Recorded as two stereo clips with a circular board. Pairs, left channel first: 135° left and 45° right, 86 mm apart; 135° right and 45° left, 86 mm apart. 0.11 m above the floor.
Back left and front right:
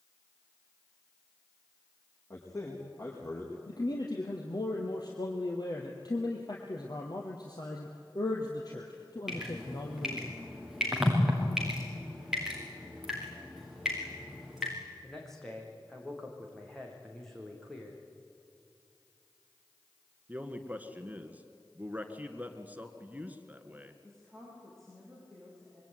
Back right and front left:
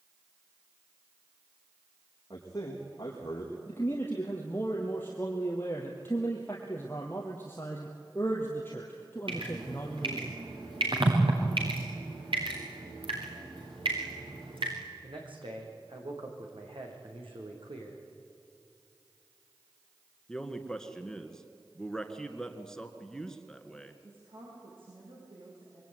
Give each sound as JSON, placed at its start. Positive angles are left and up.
{"t": 2.3, "sound": "a man speaking", "azimuth_deg": 180, "distance_m": 5.5}
{"t": 3.7, "sound": "a man speaking", "azimuth_deg": 165, "distance_m": 2.5}
{"t": 9.3, "sound": "dripping", "azimuth_deg": 40, "distance_m": 6.0}
{"t": 15.0, "sound": "a man speaking", "azimuth_deg": 50, "distance_m": 6.0}
{"t": 20.3, "sound": "a man speaking", "azimuth_deg": -65, "distance_m": 1.8}
{"t": 24.0, "sound": "a woman speaking", "azimuth_deg": 50, "distance_m": 8.0}